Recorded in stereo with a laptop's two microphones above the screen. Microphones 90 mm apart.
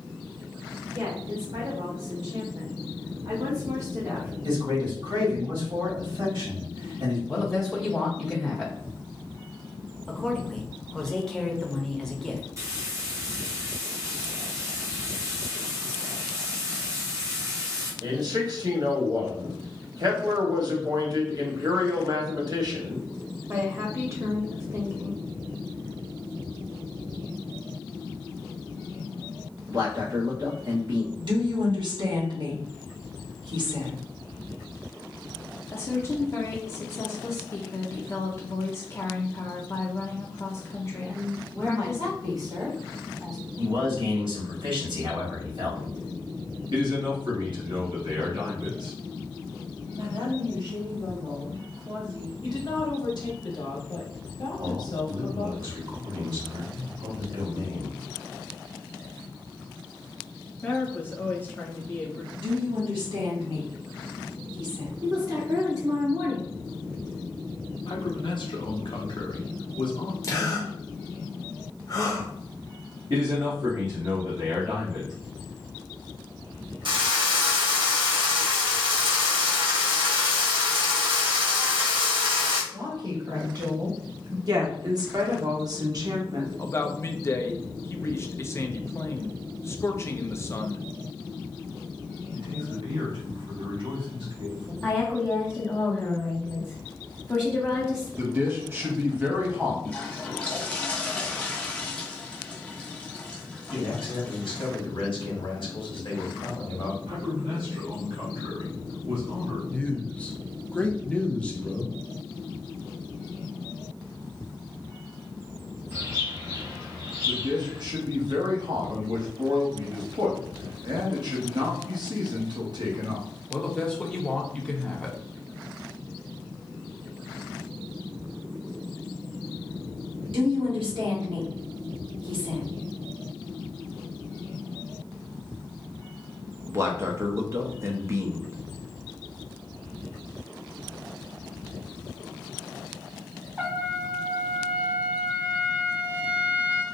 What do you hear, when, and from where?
0.9 s a woman speaking: 65° right (ahead or behind), 1.9 m; by 4.3 s 25° right (ahead or behind), 1.0 m
4.4 s a man speaking: 65° right (ahead or behind), 1.9 m
7.3 s a woman speaking: 5° left (ahead or behind), 1.0 m
10.1 s a man speaking: 5° left (ahead or behind), 0.5 m
12.6 s frying: 35° right (ahead or behind), 1.0 m
18.0 s a man speaking: 50° right (ahead or behind), 1.2 m
23.5 s a woman speaking: 30° right (ahead or behind), 0.8 m
29.7 s a man speaking: 55° right (ahead or behind), 1.7 m
31.2 s a woman speaking: 60° right (ahead or behind), 1.1 m
35.7 s a woman speaking: 30° left (ahead or behind), 0.5 m
41.0 s a woman speaking: 45° right (ahead or behind), 1.3 m
43.6 s a man speaking: 75° right (ahead or behind), 1.9 m
46.7 s a man speaking: 60° right (ahead or behind), 1.3 m
49.9 s a woman speaking: 70° right (ahead or behind), 1.8 m
52.4 s a woman speaking: 50° left (ahead or behind), 1.3 m
54.6 s a man speaking: 65° right (ahead or behind), 2.0 m
60.6 s a woman speaking: 25° left (ahead or behind), 0.9 m
62.3 s a woman speaking: 75° right (ahead or behind), 1.9 m
65.0 s a woman speaking: 45° right (ahead or behind), 1.1 m
67.9 s a man speaking: 65° left (ahead or behind), 0.9 m
70.2 s a gasp: 40° left (ahead or behind), 0.6 m
73.1 s a man speaking: 55° right (ahead or behind), 1.4 m
76.8 s a drill: 65° right (ahead or behind), 0.7 m
82.7 s a woman speaking: 55° right (ahead or behind), 1.3 m
84.5 s a woman speaking: 50° right (ahead or behind), 0.9 m
86.6 s a man speaking: 30° left (ahead or behind), 0.6 m
92.3 s a man speaking: 75° right (ahead or behind), 1.7 m
94.8 s a woman speaking: 25° left (ahead or behind), 1.1 m
98.2 s a man speaking: 25° right (ahead or behind), 0.8 m
99.8 s a toilet flushing: 15° left (ahead or behind), 0.9 m
103.7 s a man speaking: 70° left (ahead or behind), 1.1 m
107.1 s a man speaking: 75° right (ahead or behind), 1.2 m
109.7 s a man speaking: 15° left (ahead or behind), 0.6 m
115.9 s a bird: 35° right (ahead or behind), 1.2 m
117.3 s a man speaking: 55° right (ahead or behind), 1.0 m
123.5 s a woman speaking: 10° left (ahead or behind), 0.9 m
130.2 s a woman speaking: 80° right, 1.8 m
136.7 s a man speaking: 30° right (ahead or behind), 0.7 m
143.6 s a trumpet: 20° right (ahead or behind), 0.6 m